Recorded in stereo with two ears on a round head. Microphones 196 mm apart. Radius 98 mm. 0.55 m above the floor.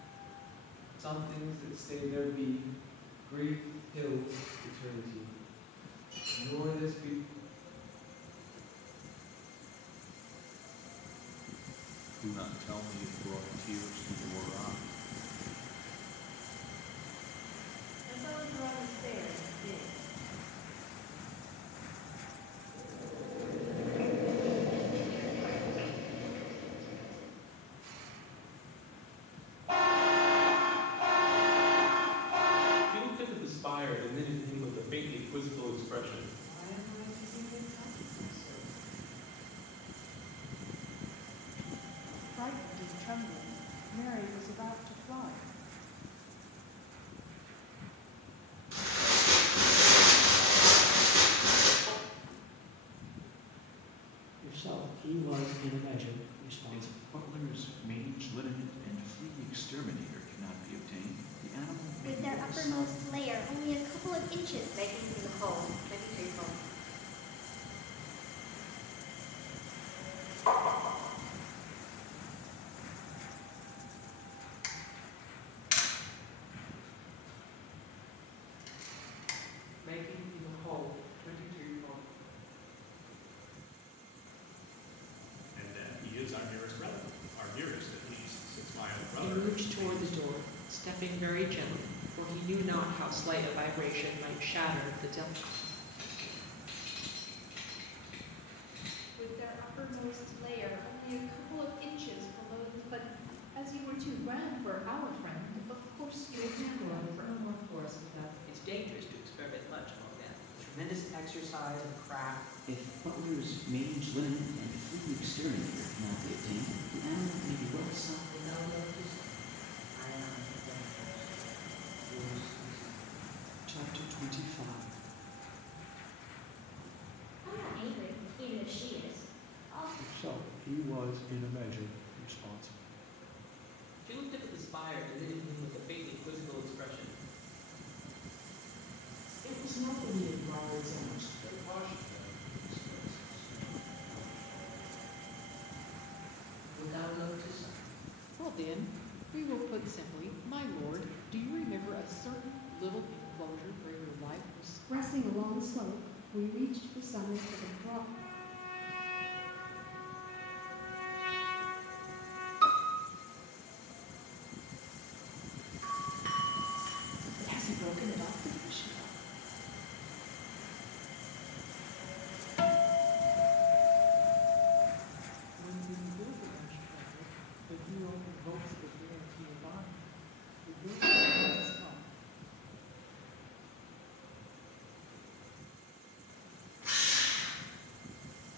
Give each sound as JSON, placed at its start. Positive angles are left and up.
{"t": 1.0, "sound": "a man speaking", "side_deg": 0, "distance_m": 3.0}
{"t": 6.1, "sound": "a clink", "side_deg": -50, "distance_m": 3.5}
{"t": 12.2, "sound": "a man speaking", "side_deg": 10, "distance_m": 0.6}
{"t": 18.1, "sound": "a woman speaking", "side_deg": 10, "distance_m": 1.2}
{"t": 22.7, "sound": "boiling", "side_deg": -5, "distance_m": 3.5}
{"t": 29.7, "sound": "a buzzer", "side_deg": -30, "distance_m": 3.0}
{"t": 32.9, "sound": "a man speaking", "side_deg": -10, "distance_m": 2.0}
{"t": 36.4, "sound": "a woman speaking", "side_deg": 25, "distance_m": 2.5}
{"t": 42.4, "sound": "a woman speaking", "side_deg": 15, "distance_m": 0.8}
{"t": 48.7, "sound": "tearing paper", "side_deg": -80, "distance_m": 2.0}
{"t": 51.9, "sound": "tapping", "side_deg": -5, "distance_m": 1.3}
{"t": 54.4, "sound": "a man speaking", "side_deg": -30, "distance_m": 1.1}
{"t": 56.7, "sound": "a man speaking", "side_deg": 5, "distance_m": 1.1}
{"t": 62.0, "sound": "a woman speaking", "side_deg": -5, "distance_m": 1.1}
{"t": 64.7, "sound": "a woman speaking", "side_deg": -10, "distance_m": 1.7}
{"t": 70.5, "sound": "tapping", "side_deg": 30, "distance_m": 1.4}
{"t": 74.6, "sound": "a camera shutter", "side_deg": 40, "distance_m": 1.1}
{"t": 79.8, "sound": "a woman speaking", "side_deg": 20, "distance_m": 1.9}
{"t": 85.6, "sound": "a man speaking", "side_deg": 50, "distance_m": 1.6}
{"t": 89.2, "sound": "a woman speaking", "side_deg": -40, "distance_m": 0.8}
{"t": 95.3, "sound": "keys jangling", "side_deg": -5, "distance_m": 1.9}
{"t": 99.2, "sound": "a woman speaking", "side_deg": 65, "distance_m": 1.8}
{"t": 102.9, "sound": "a woman speaking", "side_deg": -30, "distance_m": 1.2}
{"t": 106.3, "sound": "a woman speaking", "side_deg": -45, "distance_m": 2.5}
{"t": 108.5, "sound": "a man speaking", "side_deg": 50, "distance_m": 1.4}
{"t": 110.5, "sound": "a man speaking", "side_deg": 0, "distance_m": 1.5}
{"t": 112.7, "sound": "a man speaking", "side_deg": -30, "distance_m": 0.6}
{"t": 118.3, "sound": "a man speaking", "side_deg": -55, "distance_m": 2.5}
{"t": 123.7, "sound": "a woman speaking", "side_deg": -30, "distance_m": 0.9}
{"t": 127.5, "sound": "a woman speaking", "side_deg": 0, "distance_m": 1.5}
{"t": 130.0, "sound": "a man speaking", "side_deg": -10, "distance_m": 0.7}
{"t": 134.1, "sound": "a man speaking", "side_deg": 15, "distance_m": 1.5}
{"t": 139.4, "sound": "a woman speaking", "side_deg": -35, "distance_m": 1.5}
{"t": 141.4, "sound": "a man speaking", "side_deg": 25, "distance_m": 3.0}
{"t": 146.8, "sound": "a man speaking", "side_deg": -45, "distance_m": 2.0}
{"t": 148.4, "sound": "a woman speaking", "side_deg": 25, "distance_m": 0.7}
{"t": 154.9, "sound": "a woman speaking", "side_deg": -25, "distance_m": 0.7}
{"t": 158.1, "sound": "a trumpet", "side_deg": -35, "distance_m": 1.8}
{"t": 162.6, "sound": "a piano", "side_deg": -45, "distance_m": 0.6}
{"t": 165.8, "sound": "a doorbell", "side_deg": -35, "distance_m": 1.6}
{"t": 167.4, "sound": "a woman speaking", "side_deg": -25, "distance_m": 1.0}
{"t": 172.6, "sound": "a guitar", "side_deg": 75, "distance_m": 0.7}
{"t": 175.6, "sound": "a woman speaking", "side_deg": -25, "distance_m": 0.8}
{"t": 181.0, "sound": "a bell", "side_deg": -45, "distance_m": 3.5}
{"t": 186.8, "sound": "a drill", "side_deg": -10, "distance_m": 2.0}